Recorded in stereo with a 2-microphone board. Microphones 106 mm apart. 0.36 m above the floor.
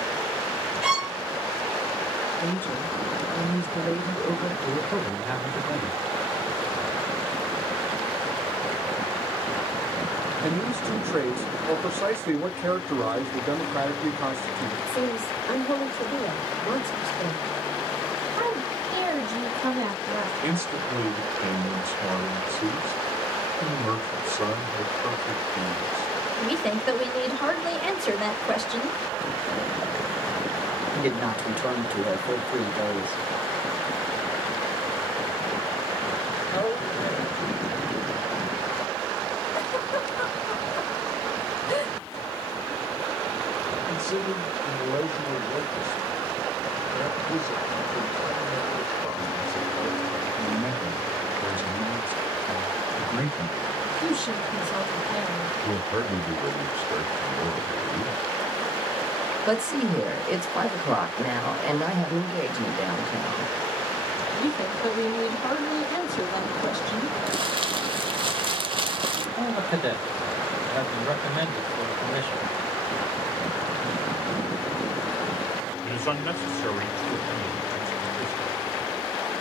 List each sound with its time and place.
0.8 s a violin: 10° right (ahead or behind), 0.9 m
2.4 s a woman speaking: 20° left (ahead or behind), 1.0 m
4.6 s a man speaking: 5° left (ahead or behind), 1.0 m
10.4 s a man speaking: 25° right (ahead or behind), 1.4 m
14.9 s a woman speaking: 40° left (ahead or behind), 1.3 m
18.3 s a woman speaking: 35° right (ahead or behind), 1.7 m
20.4 s a man speaking: 25° right (ahead or behind), 1.7 m
26.4 s a woman speaking: 5° left (ahead or behind), 1.1 m
30.9 s a man speaking: 15° right (ahead or behind), 1.1 m
36.5 s a man speaking: 30° left (ahead or behind), 1.2 m
39.5 s a giggle: 25° left (ahead or behind), 2 m
43.9 s a man speaking: 30° right (ahead or behind), 2 m
50.4 s a man speaking: 20° right (ahead or behind), 1.4 m
54.0 s a woman speaking: 5° right (ahead or behind), 2 m
55.6 s a man speaking: 20° right (ahead or behind), 1.0 m
59.5 s a woman speaking: 5° right (ahead or behind), 1.4 m
64.3 s a woman speaking: 35° left (ahead or behind), 2 m
67.3 s crumpling: 55° right (ahead or behind), 0.5 m
69.4 s a man speaking: 20° right (ahead or behind), 1.6 m
75.8 s a man speaking: 25° left (ahead or behind), 1.1 m